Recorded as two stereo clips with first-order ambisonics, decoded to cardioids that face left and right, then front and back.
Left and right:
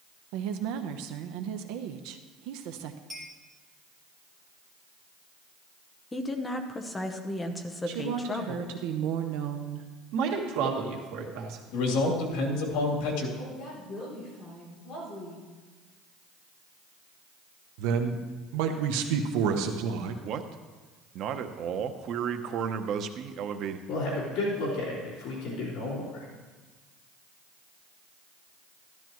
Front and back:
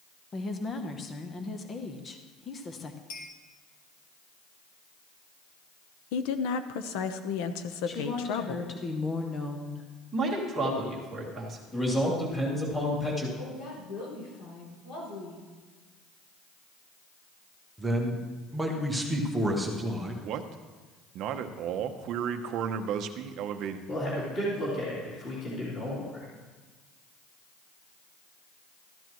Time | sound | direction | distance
0.3 | a woman speaking | 70° right | 0.9 m
3.1 | a clink | 10° right | 3 m
6.1 | a woman speaking | 10° left | 0.8 m
7.9 | a woman speaking | 70° right | 0.8 m
10.1 | a man speaking | 100° right | 2 m
11.7 | a man speaking | 75° left | 3 m
13.4 | a woman speaking | 25° left | 6 m
17.8 | a man speaking | 95° right | 1.0 m
20.2 | a man speaking | 135° right | 0.8 m
23.9 | a man speaking | 60° left | 3.5 m